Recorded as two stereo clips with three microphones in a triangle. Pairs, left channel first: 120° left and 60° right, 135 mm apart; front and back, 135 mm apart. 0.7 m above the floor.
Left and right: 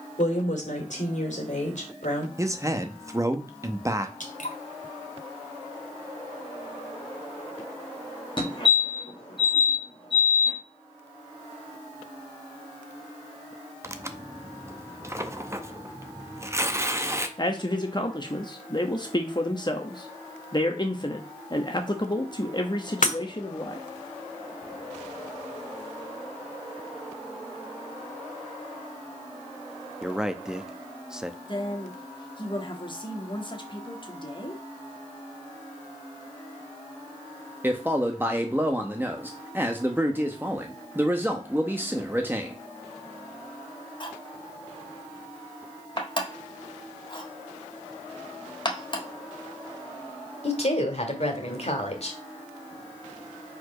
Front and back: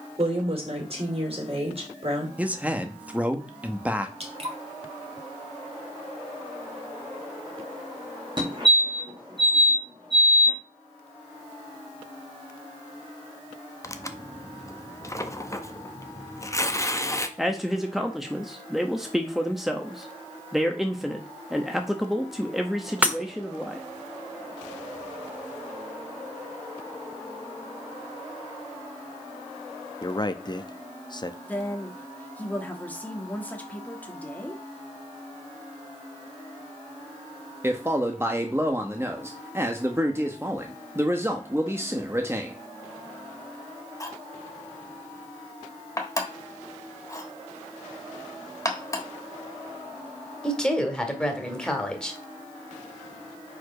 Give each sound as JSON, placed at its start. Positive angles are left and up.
{"t": 0.2, "sound": "a woman speaking", "azimuth_deg": 140, "distance_m": 2.5}
{"t": 2.4, "sound": "a man speaking", "azimuth_deg": -110, "distance_m": 0.8}
{"t": 4.2, "sound": "dripping", "azimuth_deg": 135, "distance_m": 1.5}
{"t": 8.4, "sound": "a fire alarm", "azimuth_deg": 150, "distance_m": 1.9}
{"t": 13.8, "sound": "tearing paper", "azimuth_deg": -25, "distance_m": 0.6}
{"t": 17.4, "sound": "a man speaking", "azimuth_deg": 95, "distance_m": 0.8}
{"t": 23.0, "sound": "breaking glass", "azimuth_deg": 100, "distance_m": 1.2}
{"t": 30.0, "sound": "a man speaking", "azimuth_deg": 25, "distance_m": 0.6}
{"t": 31.5, "sound": "a woman speaking", "azimuth_deg": 75, "distance_m": 1.5}
{"t": 37.6, "sound": "a man speaking", "azimuth_deg": -125, "distance_m": 0.7}
{"t": 44.0, "sound": "cutlery clinking", "azimuth_deg": 70, "distance_m": 1.4}
{"t": 50.4, "sound": "a woman speaking", "azimuth_deg": 85, "distance_m": 1.7}